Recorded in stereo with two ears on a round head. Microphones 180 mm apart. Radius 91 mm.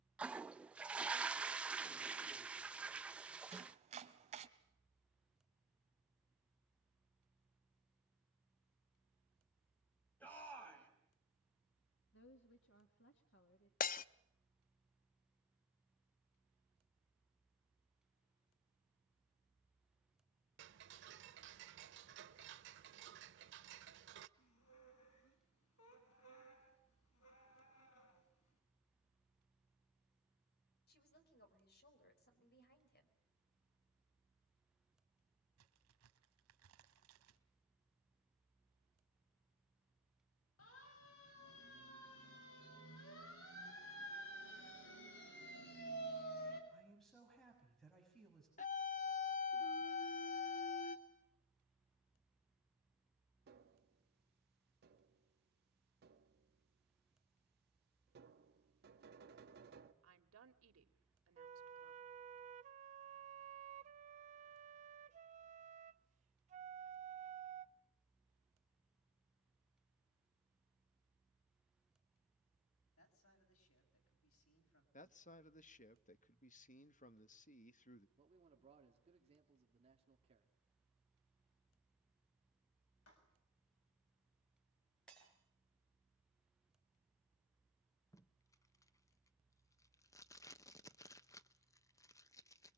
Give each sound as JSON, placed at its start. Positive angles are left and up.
{"t": 0.2, "sound": "a toilet flushing", "side_deg": -5, "distance_m": 0.6}
{"t": 3.5, "sound": "chopping", "side_deg": -35, "distance_m": 1.4}
{"t": 10.2, "sound": "a shout", "side_deg": 10, "distance_m": 7.0}
{"t": 12.1, "sound": "a woman speaking", "side_deg": 60, "distance_m": 1.9}
{"t": 13.8, "sound": "breaking glass", "side_deg": 45, "distance_m": 0.5}
{"t": 20.6, "sound": "ticking", "side_deg": -60, "distance_m": 1.1}
{"t": 24.4, "sound": "a squeak", "side_deg": 80, "distance_m": 5.0}
{"t": 30.9, "sound": "a woman speaking", "side_deg": 55, "distance_m": 4.5}
{"t": 35.6, "sound": "a crack", "side_deg": -85, "distance_m": 3.0}
{"t": 40.6, "sound": "a siren", "side_deg": 70, "distance_m": 6.0}
{"t": 46.7, "sound": "a man speaking", "side_deg": 0, "distance_m": 6.5}
{"t": 48.6, "sound": "a scream", "side_deg": 40, "distance_m": 1.0}
{"t": 53.5, "sound": "tapping", "side_deg": -55, "distance_m": 1.7}
{"t": 60.0, "sound": "a woman speaking", "side_deg": -70, "distance_m": 2.0}
{"t": 61.4, "sound": "a flute", "side_deg": -35, "distance_m": 0.6}
{"t": 73.0, "sound": "a man speaking", "side_deg": 70, "distance_m": 6.0}
{"t": 74.9, "sound": "a man speaking", "side_deg": 40, "distance_m": 0.8}
{"t": 78.2, "sound": "a man speaking", "side_deg": -30, "distance_m": 3.0}
{"t": 83.1, "sound": "writing", "side_deg": 85, "distance_m": 6.5}
{"t": 85.1, "sound": "breaking glass", "side_deg": 5, "distance_m": 6.5}
{"t": 88.1, "sound": "tape being pulled", "side_deg": 15, "distance_m": 0.6}